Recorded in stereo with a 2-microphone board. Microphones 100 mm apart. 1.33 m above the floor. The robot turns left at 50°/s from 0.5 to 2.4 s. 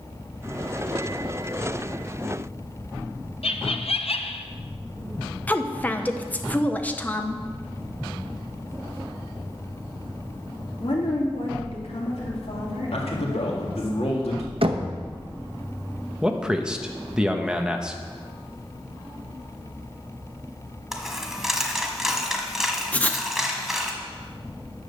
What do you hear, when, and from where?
3.4 s laughter: 75° left (ahead or behind), 0.8 m
5.5 s a woman speaking: 15° left (ahead or behind), 1.0 m
10.8 s a woman speaking: 75° left (ahead or behind), 3 m
12.9 s a man speaking: 80° left, 1.9 m
14.6 s knocking: 70° right (ahead or behind), 0.9 m
16.2 s a man speaking: 10° right (ahead or behind), 1.0 m
20.9 s a dropped coin: 5° right (ahead or behind), 1.5 m
22.9 s writing: 15° left (ahead or behind), 1.0 m